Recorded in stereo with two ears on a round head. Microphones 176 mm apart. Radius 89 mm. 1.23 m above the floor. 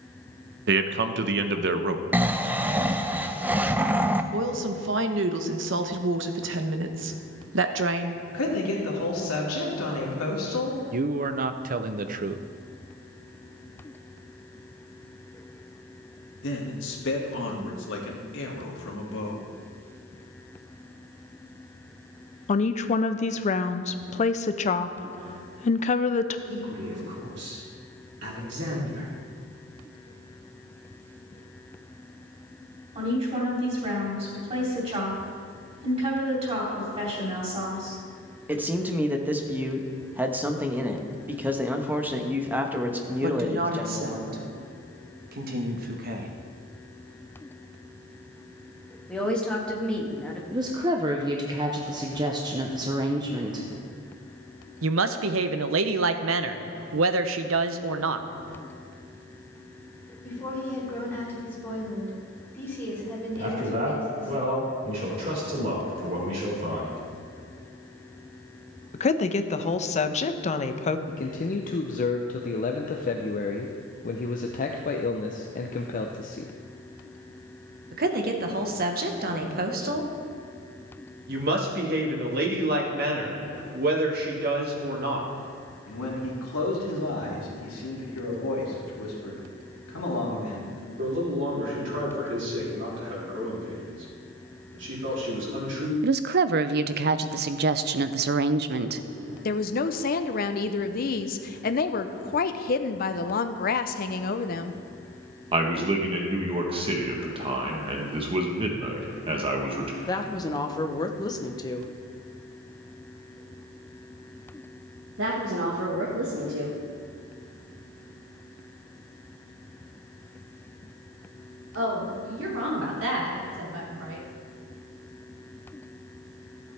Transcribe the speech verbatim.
They had come to the end of their rope. Boil some fine noodles in salted water for ten minutes. Let drain. Could they get the whole subject on a postal? You are not telling the truth. Then sped onwards like an arrow from a bow. On each one of these rounds, place a chop and cover the top. Equally, of course, Alexander. On each one of these rounds, place a chop and cover the top with bechamel sauce. It seemed to me that this view had something in it, because the unfortunate youth afterwards mutilated General Ward, continued Fouquet. We always talked of meat. It was clever of you to catch at the suggestion of this arrangement. You must behave in a ladylike manner, whether she does or not. Before he had grown out of his boyhood, Theseus had been... After that, well, we shall trust to luck for what we shall find. Could they get the whole subject on a pope? He continued to observe till the eleventh of February, when he was attacked by illness and compelled to cease. Could they get the whole subject on a postal? You must behave in a ladylike manner, whether she does or not. And when he closed his eyes, he seemed to hear a voice which whispered, "Come along, men." For a little longer she tried for his sake not to have her own opinions. She felt she was untrue. It was clever of you to catch at the suggestion of this arrangement. There was no sand around either of these, and they were quite hidden by the long grass hanging over them. I was living in New York City at the time, and this was midnight as I was returning. That was an offer worth listening to. That was an offer worth listening to. Oh, you're wrong about that.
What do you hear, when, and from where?
0.7 s a man speaking: 60° right (ahead or behind), 0.8 m
2.1 s snoring: 10° right (ahead or behind), 0.5 m
4.3 s a woman speaking: 60° right (ahead or behind), 0.8 m
8.3 s a woman speaking: 90° left, 2.5 m
10.9 s a man speaking: 45° right (ahead or behind), 0.6 m
16.4 s a man speaking: 70° left (ahead or behind), 1.9 m
22.5 s a woman speaking: 35° left (ahead or behind), 0.5 m
26.5 s a man speaking: 55° right (ahead or behind), 3.5 m
33.0 s a woman speaking: 30° right (ahead or behind), 3 m
38.5 s a man speaking: 10° right (ahead or behind), 1.1 m
43.2 s a woman speaking: 45° right (ahead or behind), 1.3 m
49.1 s a woman speaking: 5° left (ahead or behind), 1.8 m
50.5 s a woman speaking: 20° right (ahead or behind), 0.7 m
54.8 s a woman speaking: 75° right (ahead or behind), 0.7 m
60.2 s a woman speaking: 10° left (ahead or behind), 3.5 m
63.4 s a man speaking: 45° right (ahead or behind), 4 m
68.9 s a woman speaking: 35° left (ahead or behind), 0.7 m
71.1 s a man speaking: 45° left (ahead or behind), 0.7 m
77.9 s a woman speaking: 50° right (ahead or behind), 1.2 m
81.3 s a woman speaking: 50° right (ahead or behind), 1.7 m
85.9 s a man speaking: 85° left, 2.5 m
91.0 s a man speaking: 60° right (ahead or behind), 3.5 m
96.0 s a woman speaking: 55° right (ahead or behind), 0.5 m
99.5 s a woman speaking: 45° left (ahead or behind), 0.6 m
105.5 s a man speaking: 30° right (ahead or behind), 1.2 m
110.1 s a woman speaking: 20° left (ahead or behind), 0.9 m
115.2 s a woman speaking: 60° right (ahead or behind), 1.6 m
121.8 s a woman speaking: 75° right (ahead or behind), 2.5 m